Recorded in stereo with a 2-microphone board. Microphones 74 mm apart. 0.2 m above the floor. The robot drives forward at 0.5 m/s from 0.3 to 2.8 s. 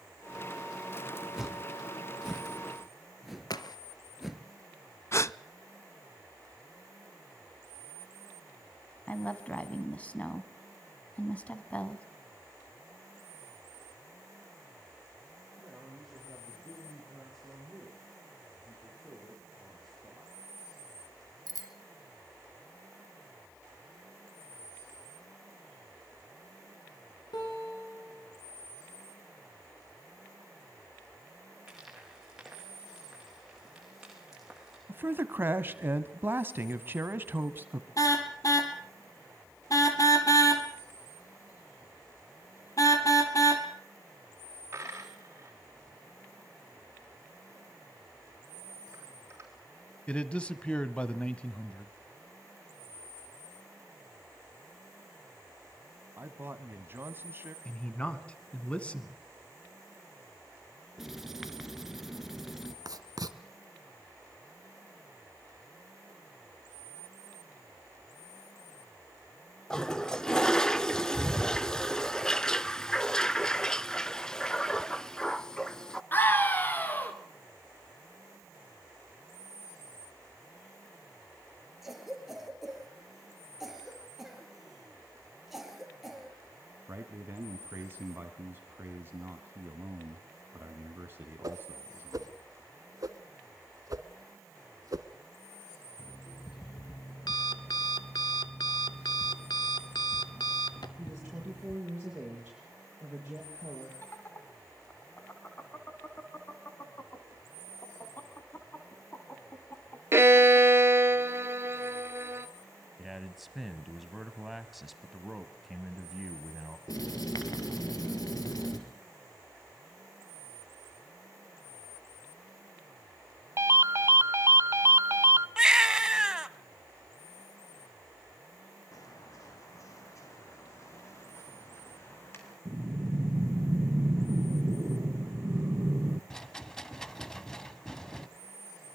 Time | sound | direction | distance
1.4 | a whoosh | 5° right (ahead or behind) | 0.7 m
3.5 | a crack | 65° left (ahead or behind) | 1.5 m
5.1 | a gasp | 40° left (ahead or behind) | 0.5 m
9.1 | a woman speaking | 20° left (ahead or behind) | 1.6 m
15.6 | a man speaking | 5° left (ahead or behind) | 8 m
21.5 | a bicycle bell | 60° right (ahead or behind) | 3 m
27.3 | a guitar | 75° left (ahead or behind) | 9 m
31.7 | frying | 10° right (ahead or behind) | 10 m
34.9 | a man speaking | 30° right (ahead or behind) | 1.1 m
38.0 | a car horn | 50° left (ahead or behind) | 2.5 m
44.7 | a dropped coin | 35° right (ahead or behind) | 3.5 m
50.1 | a man speaking | 15° left (ahead or behind) | 1.0 m
56.2 | a man speaking | 30° right (ahead or behind) | 1.4 m
57.6 | a man speaking | 15° left (ahead or behind) | 1.9 m
61.0 | writing | 5° right (ahead or behind) | 2 m
62.9 | writing | 60° right (ahead or behind) | 1.3 m
69.7 | a toilet flushing | 10° left (ahead or behind) | 0.5 m
76.1 | a scream | 25° left (ahead or behind) | 3.5 m
81.8 | a cough | 5° right (ahead or behind) | 5 m
86.9 | a man speaking | 30° right (ahead or behind) | 1.6 m
91.4 | a whoosh | 50° right (ahead or behind) | 1.3 m
96.0 | an alarm clock | 75° left (ahead or behind) | 1.3 m
101.0 | a woman speaking | 10° right (ahead or behind) | 5.5 m
104.0 | laughter | 30° left (ahead or behind) | 2 m
110.1 | a violin | 35° right (ahead or behind) | 1.0 m
113.0 | a man speaking | centre (ahead or behind) | 1.1 m
116.9 | writing | 55° left (ahead or behind) | 4 m
123.6 | a ringtone | 40° right (ahead or behind) | 0.6 m
125.6 | a baby crying | 10° right (ahead or behind) | 1.0 m
128.9 | footsteps | 50° left (ahead or behind) | 4.5 m
132.7 | breathing | 25° right (ahead or behind) | 0.7 m
136.3 | a rattle | 10° left (ahead or behind) | 1.0 m